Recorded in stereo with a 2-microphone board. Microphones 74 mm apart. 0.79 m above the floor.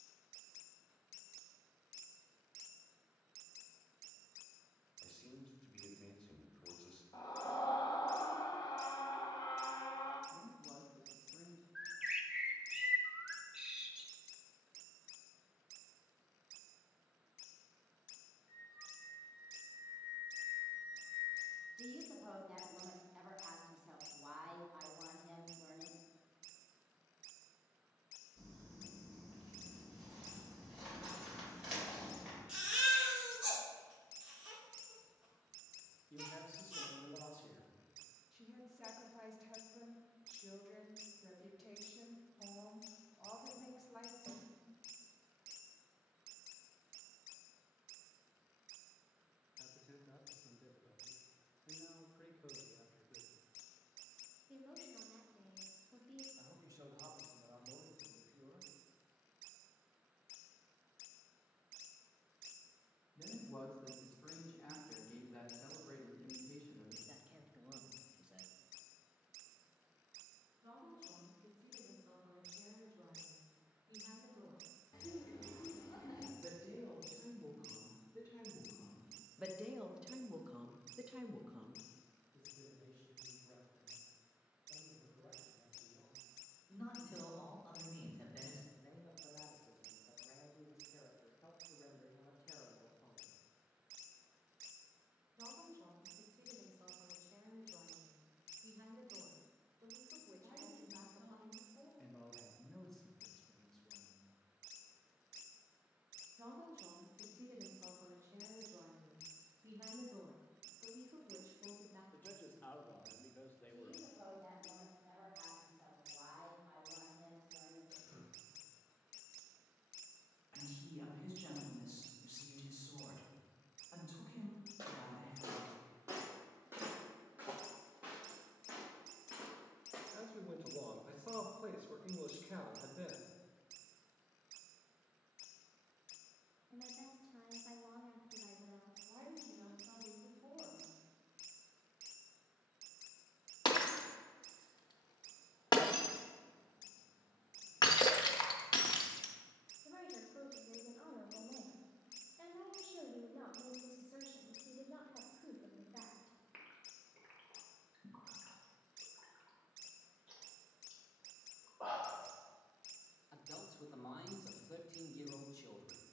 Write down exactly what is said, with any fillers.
seemed to be advancing towards us. What it was was a strange... Do you suppose that Loomis ever asked himself why I want him learning? You have sustained a loss here. She had sacrificed husband, children, reputation, home, all that makes life... Got the tent up with some difficulty, and now pretty cozy after a good meal. The emotion on that day would be... I hope you showed Hopkinson that our motives were pure. Then it was that the strange actor gave that celebrated imitation of it. That can't go on, she said. Donald Trump had seated himself on a chair in the driveway, behind the door. But Dale, time will come, the time will come. But Dale, time will come, the time will come. His divination is breathtaking. Only the correction has to be on. Not until all other means have been... The vein of fanaticism that ran through his character helped to render him a terrible opponent. Donald Trump had seated himself on a chair in the driveway, behind the door, the leaf of which opened back upon him. And I'll have no secrets from this woman. Donald Trump had seated himself on a chair in the driveway, behind the door, the leaf of which folded back. The judges outlawed him because they were... Do you suppose that Loomis ever asked himself why I want him learning? And he of his gentleness received his sword, and took him by the hand. As we went along, I saw a place where English cattle had been. In my best times, I long after thy will. Why did you not tell me before? The writer quoted is an honorable man, and I am sure he would not make this assertion if he did not have proof of the fact. Adults with the minds of thirteen-year-old children.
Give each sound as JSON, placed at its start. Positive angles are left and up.
{"t": 5.0, "sound": "a man speaking", "side_deg": 15, "distance_m": 0.9}
{"t": 7.1, "sound": "a scream", "side_deg": 60, "distance_m": 0.7}
{"t": 10.3, "sound": "a man speaking", "side_deg": 50, "distance_m": 1.3}
{"t": 11.8, "sound": "a bird", "side_deg": -10, "distance_m": 0.6}
{"t": 18.5, "sound": "a flute", "side_deg": 5, "distance_m": 2.0}
{"t": 21.8, "sound": "a woman speaking", "side_deg": -10, "distance_m": 1.1}
{"t": 28.4, "sound": "crumpling", "side_deg": -10, "distance_m": 3.0}
{"t": 32.5, "sound": "a baby crying", "side_deg": -10, "distance_m": 1.5}
{"t": 36.1, "sound": "a man speaking", "side_deg": 30, "distance_m": 1.2}
{"t": 38.3, "sound": "a woman speaking", "side_deg": 0, "distance_m": 1.2}
{"t": 44.3, "sound": "a snare drum", "side_deg": 50, "distance_m": 1.4}
{"t": 49.6, "sound": "a man speaking", "side_deg": 15, "distance_m": 0.7}
{"t": 54.5, "sound": "a woman speaking", "side_deg": -5, "distance_m": 1.2}
{"t": 56.4, "sound": "a man speaking", "side_deg": -50, "distance_m": 0.8}
{"t": 63.1, "sound": "a man speaking", "side_deg": 15, "distance_m": 1.5}
{"t": 67.1, "sound": "a man speaking", "side_deg": -15, "distance_m": 0.7}
{"t": 70.6, "sound": "a woman speaking", "side_deg": -70, "distance_m": 1.7}
{"t": 74.9, "sound": "laughter", "side_deg": 60, "distance_m": 1.2}
{"t": 76.4, "sound": "a woman speaking", "side_deg": 50, "distance_m": 2.0}
{"t": 79.4, "sound": "a woman speaking", "side_deg": -10, "distance_m": 0.6}
{"t": 82.3, "sound": "a man speaking", "side_deg": 20, "distance_m": 1.6}
{"t": 86.7, "sound": "a man speaking", "side_deg": 15, "distance_m": 2.0}
{"t": 88.7, "sound": "a man speaking", "side_deg": 45, "distance_m": 1.2}
{"t": 95.4, "sound": "a woman speaking", "side_deg": -45, "distance_m": 1.1}
{"t": 100.4, "sound": "a woman speaking", "side_deg": -25, "distance_m": 1.7}
{"t": 102.0, "sound": "a man speaking", "side_deg": 5, "distance_m": 0.8}
{"t": 106.4, "sound": "a woman speaking", "side_deg": -40, "distance_m": 0.7}
{"t": 112.1, "sound": "a man speaking", "side_deg": 25, "distance_m": 0.7}
{"t": 113.7, "sound": "a woman speaking", "side_deg": -25, "distance_m": 2.5}
{"t": 117.9, "sound": "dripping", "side_deg": -70, "distance_m": 2.5}
{"t": 120.5, "sound": "a woman speaking", "side_deg": 35, "distance_m": 2.0}
{"t": 124.8, "sound": "footsteps", "side_deg": -55, "distance_m": 1.4}
{"t": 130.1, "sound": "a man speaking", "side_deg": -15, "distance_m": 0.6}
{"t": 136.7, "sound": "a woman speaking", "side_deg": -5, "distance_m": 0.7}
{"t": 139.0, "sound": "a woman speaking", "side_deg": -60, "distance_m": 2.0}
{"t": 143.7, "sound": "breaking glass", "side_deg": 80, "distance_m": 0.6}
{"t": 149.8, "sound": "a woman speaking", "side_deg": 25, "distance_m": 2.0}
{"t": 156.5, "sound": "a gasp", "side_deg": -15, "distance_m": 1.3}
{"t": 163.3, "sound": "a man speaking", "side_deg": 50, "distance_m": 0.7}